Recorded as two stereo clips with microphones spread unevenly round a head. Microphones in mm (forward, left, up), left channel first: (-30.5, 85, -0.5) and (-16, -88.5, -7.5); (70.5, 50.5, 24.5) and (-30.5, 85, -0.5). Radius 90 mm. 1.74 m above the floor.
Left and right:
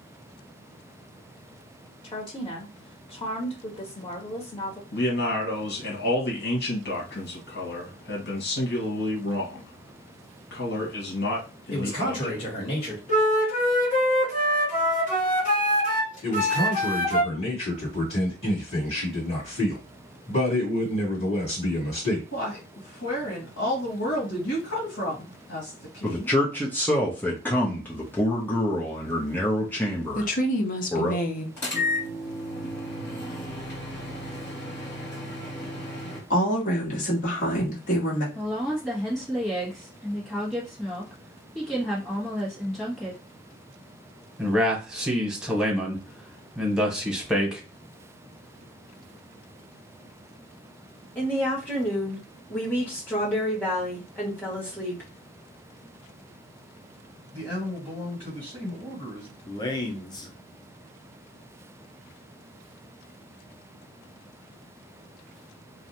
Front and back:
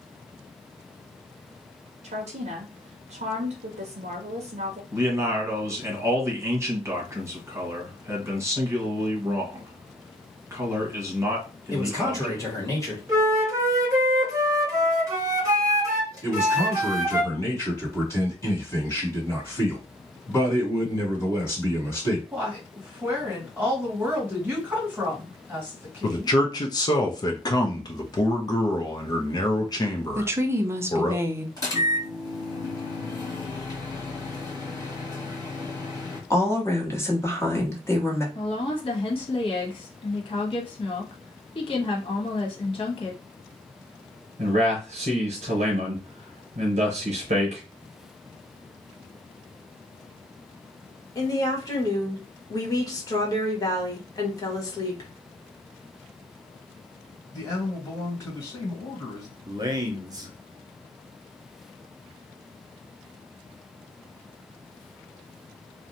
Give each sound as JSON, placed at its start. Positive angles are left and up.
{"t": 2.0, "sound": "a woman speaking", "azimuth_deg": 160, "distance_m": 0.6}
{"t": 4.9, "sound": "a man speaking", "azimuth_deg": 90, "distance_m": 1.2}
{"t": 11.7, "sound": "a man speaking", "azimuth_deg": 35, "distance_m": 1.4}
{"t": 13.1, "sound": "a flute", "azimuth_deg": 95, "distance_m": 1.5}
{"t": 16.2, "sound": "a man speaking", "azimuth_deg": 35, "distance_m": 1.6}
{"t": 22.3, "sound": "a woman speaking", "azimuth_deg": 85, "distance_m": 1.2}
{"t": 26.0, "sound": "a man speaking", "azimuth_deg": 15, "distance_m": 0.5}
{"t": 30.1, "sound": "a woman speaking", "azimuth_deg": 90, "distance_m": 0.6}
{"t": 31.6, "sound": "a microwave", "azimuth_deg": 20, "distance_m": 1.9}
{"t": 36.3, "sound": "a woman speaking", "azimuth_deg": 45, "distance_m": 1.1}
{"t": 38.4, "sound": "a woman speaking", "azimuth_deg": 5, "distance_m": 1.3}
{"t": 44.4, "sound": "a man speaking", "azimuth_deg": -170, "distance_m": 0.9}
{"t": 51.1, "sound": "a woman speaking", "azimuth_deg": 15, "distance_m": 1.3}
{"t": 57.3, "sound": "a man speaking", "azimuth_deg": 25, "distance_m": 1.7}
{"t": 59.5, "sound": "a man speaking", "azimuth_deg": 120, "distance_m": 0.6}